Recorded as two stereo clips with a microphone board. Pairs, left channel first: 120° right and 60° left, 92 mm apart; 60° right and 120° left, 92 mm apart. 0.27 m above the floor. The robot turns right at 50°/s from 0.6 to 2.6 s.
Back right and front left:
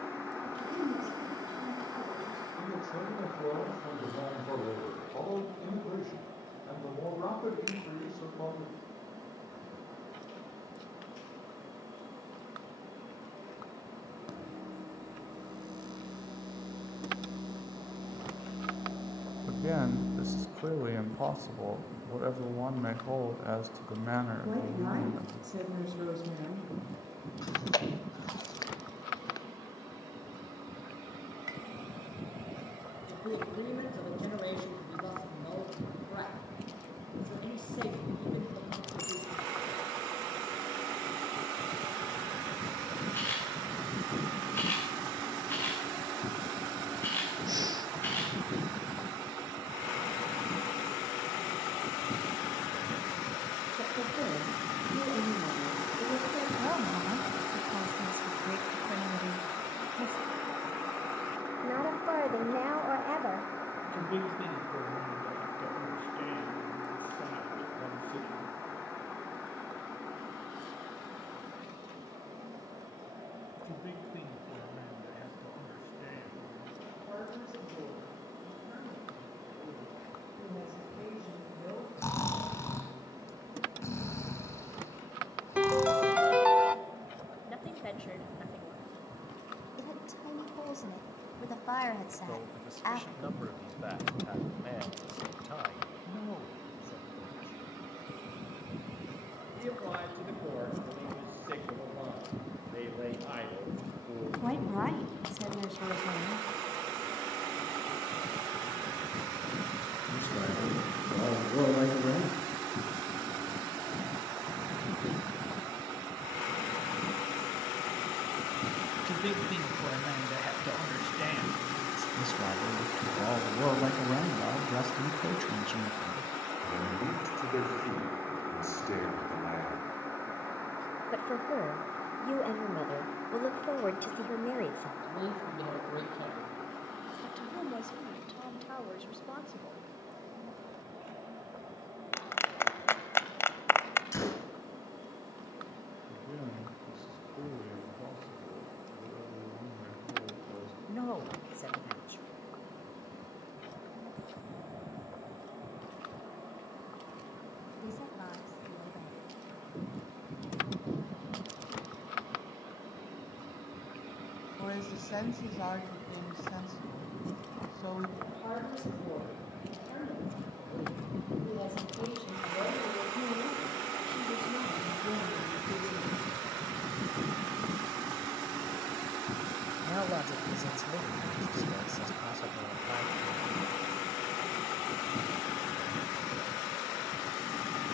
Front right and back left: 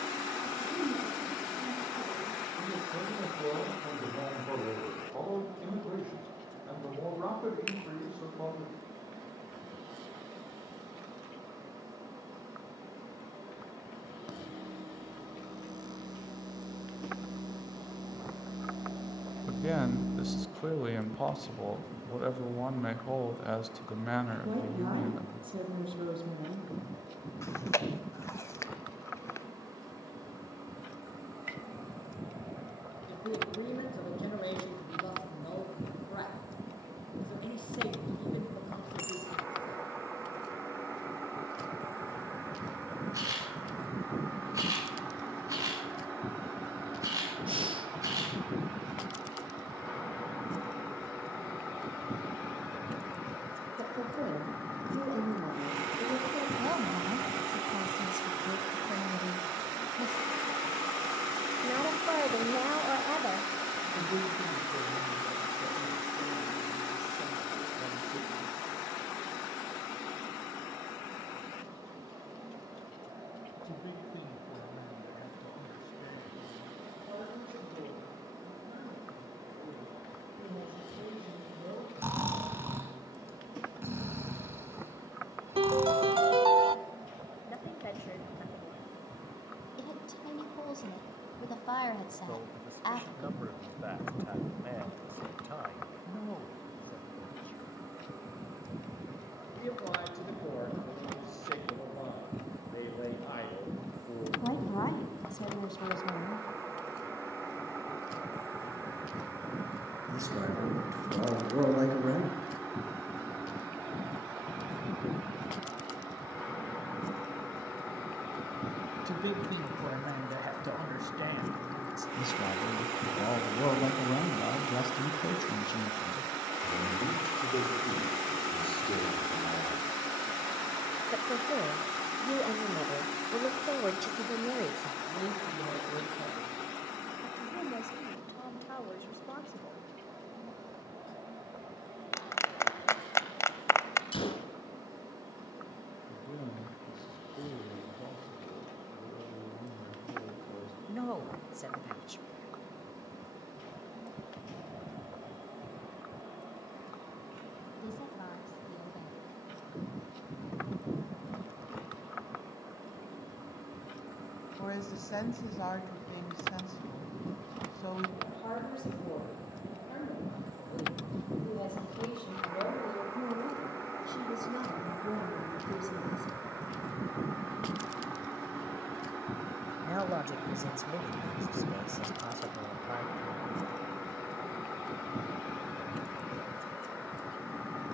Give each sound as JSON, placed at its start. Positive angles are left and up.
{"t": 0.4, "sound": "a woman speaking", "azimuth_deg": 90, "distance_m": 7.0}
{"t": 2.6, "sound": "a man speaking", "azimuth_deg": -165, "distance_m": 10.0}
{"t": 7.7, "sound": "a finger snap", "azimuth_deg": 15, "distance_m": 2.5}
{"t": 14.3, "sound": "a microwave", "azimuth_deg": 85, "distance_m": 1.9}
{"t": 19.5, "sound": "a man speaking", "azimuth_deg": 35, "distance_m": 1.4}
{"t": 24.4, "sound": "a woman speaking", "azimuth_deg": 105, "distance_m": 4.5}
{"t": 27.4, "sound": "chewing", "azimuth_deg": -105, "distance_m": 1.0}
{"t": 31.5, "sound": "tapping", "azimuth_deg": 65, "distance_m": 1.3}
{"t": 33.1, "sound": "a man speaking", "azimuth_deg": -90, "distance_m": 4.5}
{"t": 39.0, "sound": "a bicycle bell", "azimuth_deg": -175, "distance_m": 4.0}
{"t": 43.1, "sound": "a camera shutter", "azimuth_deg": 175, "distance_m": 7.5}
{"t": 47.5, "sound": "breathing", "azimuth_deg": 105, "distance_m": 1.6}
{"t": 53.8, "sound": "a woman speaking", "azimuth_deg": 170, "distance_m": 5.5}
{"t": 56.6, "sound": "a woman speaking", "azimuth_deg": 125, "distance_m": 1.5}
{"t": 61.6, "sound": "a woman speaking", "azimuth_deg": 70, "distance_m": 1.1}
{"t": 63.9, "sound": "a man speaking", "azimuth_deg": 170, "distance_m": 6.5}
{"t": 73.6, "sound": "a man speaking", "azimuth_deg": -70, "distance_m": 1.9}
{"t": 76.8, "sound": "a woman speaking", "azimuth_deg": 140, "distance_m": 7.0}
{"t": 82.0, "sound": "snoring", "azimuth_deg": -175, "distance_m": 2.0}
{"t": 85.6, "sound": "a piano", "azimuth_deg": 135, "distance_m": 0.8}
{"t": 87.5, "sound": "a woman speaking", "azimuth_deg": -50, "distance_m": 1.0}
{"t": 89.8, "sound": "a woman speaking", "azimuth_deg": -75, "distance_m": 1.5}
{"t": 92.3, "sound": "a man speaking", "azimuth_deg": 135, "distance_m": 1.0}
{"t": 96.0, "sound": "a woman speaking", "azimuth_deg": -110, "distance_m": 1.1}
{"t": 99.5, "sound": "a man speaking", "azimuth_deg": -10, "distance_m": 4.5}
{"t": 104.4, "sound": "a woman speaking", "azimuth_deg": -25, "distance_m": 2.5}
{"t": 110.1, "sound": "a man speaking", "azimuth_deg": 175, "distance_m": 4.0}
{"t": 119.0, "sound": "a man speaking", "azimuth_deg": 150, "distance_m": 2.0}
{"t": 122.2, "sound": "a man speaking", "azimuth_deg": -40, "distance_m": 1.7}
{"t": 126.6, "sound": "a man speaking", "azimuth_deg": -60, "distance_m": 5.5}
{"t": 131.1, "sound": "a woman speaking", "azimuth_deg": -145, "distance_m": 0.9}
{"t": 135.0, "sound": "a man speaking", "azimuth_deg": -80, "distance_m": 6.0}
{"t": 137.2, "sound": "a woman speaking", "azimuth_deg": -55, "distance_m": 1.5}
{"t": 142.1, "sound": "a clap", "azimuth_deg": -85, "distance_m": 0.8}
{"t": 144.1, "sound": "a gunshot", "azimuth_deg": -65, "distance_m": 2.0}
{"t": 146.1, "sound": "a man speaking", "azimuth_deg": -20, "distance_m": 4.5}
{"t": 150.9, "sound": "a woman speaking", "azimuth_deg": -155, "distance_m": 1.5}
{"t": 157.8, "sound": "a woman speaking", "azimuth_deg": -75, "distance_m": 1.5}
{"t": 164.6, "sound": "a woman speaking", "azimuth_deg": -95, "distance_m": 1.7}
{"t": 168.2, "sound": "a woman speaking", "azimuth_deg": -100, "distance_m": 7.5}
{"t": 173.2, "sound": "a woman speaking", "azimuth_deg": 80, "distance_m": 3.5}
{"t": 179.8, "sound": "a man speaking", "azimuth_deg": 85, "distance_m": 1.1}